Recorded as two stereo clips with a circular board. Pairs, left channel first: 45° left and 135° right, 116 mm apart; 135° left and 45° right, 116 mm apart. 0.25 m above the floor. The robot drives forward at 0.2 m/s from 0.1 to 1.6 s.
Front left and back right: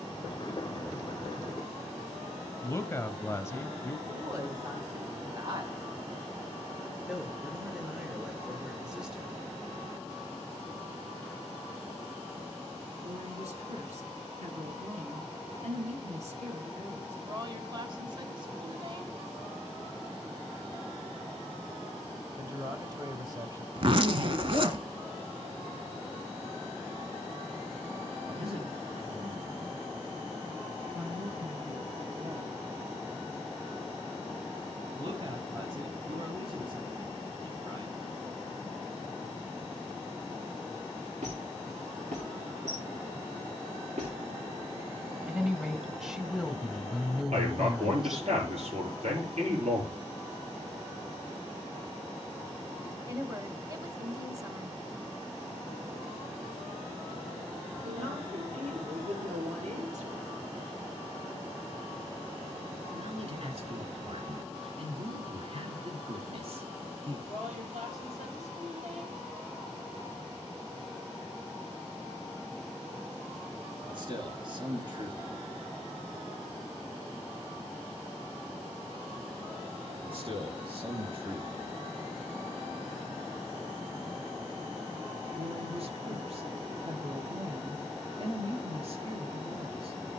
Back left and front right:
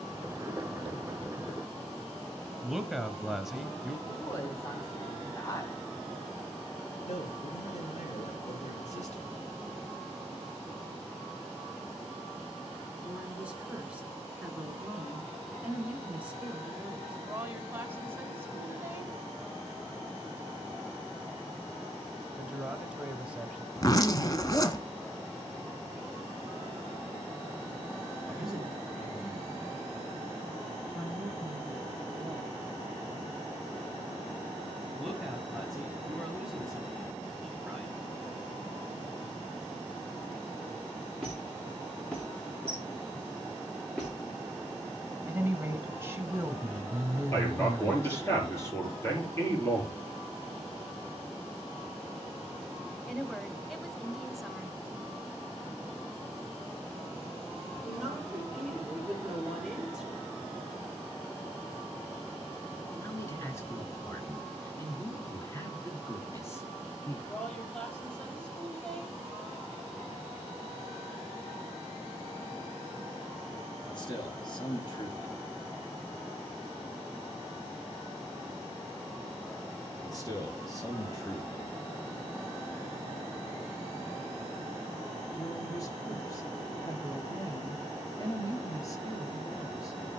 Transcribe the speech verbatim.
Look out, Blasey. You... Oh, it's actually bad. No, we're not in there like when we're consistent. Learn this first, have it wrong, and the making skill developed. For all your class and sentence today? The derogatory reception. Look out, Blasey. You are losing something. She cried. At any rate, she will be when no one I am not going to stand this sort of thing any longer. In a word, it was Indian summer. Not repeatable with no one answering. Now it has to look Martin. And will you have the goodness? For all your class in Sunday school today? But still, some truth to it. But still, some truth to it. Learn this first, have well blame, and an evening skill yours.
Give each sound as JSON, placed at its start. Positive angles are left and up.
{"t": 2.6, "sound": "a woman speaking", "azimuth_deg": 35, "distance_m": 0.9}
{"t": 4.1, "sound": "a woman speaking", "azimuth_deg": 180, "distance_m": 2.0}
{"t": 7.1, "sound": "a man speaking", "azimuth_deg": 140, "distance_m": 3.5}
{"t": 13.0, "sound": "a woman speaking", "azimuth_deg": -125, "distance_m": 3.0}
{"t": 17.2, "sound": "a woman speaking", "azimuth_deg": -110, "distance_m": 1.9}
{"t": 22.4, "sound": "a man speaking", "azimuth_deg": -115, "distance_m": 1.1}
{"t": 23.8, "sound": "a zipper", "azimuth_deg": -170, "distance_m": 0.9}
{"t": 28.2, "sound": "a man speaking", "azimuth_deg": -130, "distance_m": 2.5}
{"t": 30.9, "sound": "a woman speaking", "azimuth_deg": -110, "distance_m": 3.5}
{"t": 35.0, "sound": "a woman speaking", "azimuth_deg": -135, "distance_m": 2.0}
{"t": 41.2, "sound": "a squeak", "azimuth_deg": -140, "distance_m": 5.0}
{"t": 45.3, "sound": "a woman speaking", "azimuth_deg": -55, "distance_m": 1.0}
{"t": 47.3, "sound": "a man speaking", "azimuth_deg": -160, "distance_m": 7.0}
{"t": 53.1, "sound": "a woman speaking", "azimuth_deg": -135, "distance_m": 1.0}
{"t": 57.8, "sound": "a woman speaking", "azimuth_deg": -135, "distance_m": 6.0}
{"t": 62.9, "sound": "a man speaking", "azimuth_deg": -160, "distance_m": 3.0}
{"t": 67.3, "sound": "a woman speaking", "azimuth_deg": -145, "distance_m": 7.5}
{"t": 73.9, "sound": "a man speaking", "azimuth_deg": 180, "distance_m": 3.0}
{"t": 80.0, "sound": "a man speaking", "azimuth_deg": -170, "distance_m": 4.0}
{"t": 85.3, "sound": "a woman speaking", "azimuth_deg": -165, "distance_m": 4.0}